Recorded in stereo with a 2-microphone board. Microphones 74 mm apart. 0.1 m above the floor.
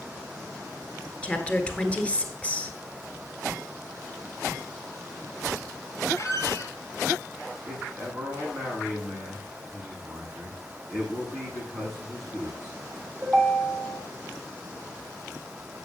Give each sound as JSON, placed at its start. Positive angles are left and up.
{"t": 1.2, "sound": "a woman speaking", "side_deg": 20, "distance_m": 1.6}
{"t": 6.2, "sound": "a squeak", "side_deg": 45, "distance_m": 1.3}
{"t": 7.7, "sound": "a man speaking", "side_deg": -5, "distance_m": 7.0}
{"t": 13.2, "sound": "a ringtone", "side_deg": -5, "distance_m": 7.0}